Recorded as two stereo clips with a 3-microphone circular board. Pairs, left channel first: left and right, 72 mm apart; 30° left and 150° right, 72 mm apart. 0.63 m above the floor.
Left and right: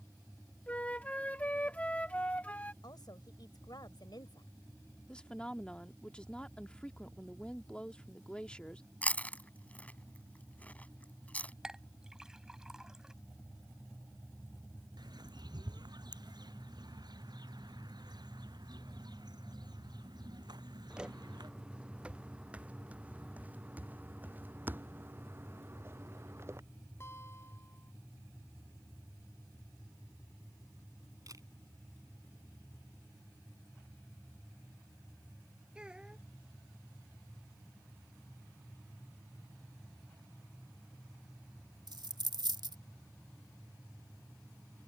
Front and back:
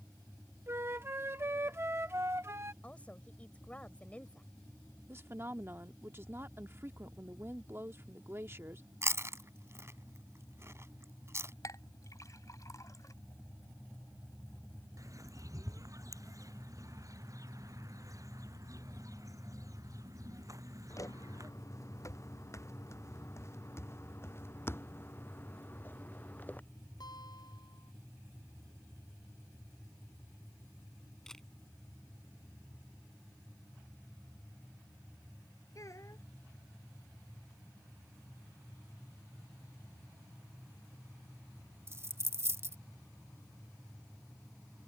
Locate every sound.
0.7 s a flute: 160° left
2.8 s a woman speaking: 100° left
5.1 s a woman speaking: 165° left
9.0 s chewing: 160° left
11.6 s a clink: 10° right
15.0 s a bird: 110° right
20.9 s footsteps: 10° right; by 26.6 s 35° right
27.0 s a guitar: 35° left
31.3 s a camera shutter: 55° right
35.8 s a child speaking: 10° right
41.9 s a dropped coin: 100° right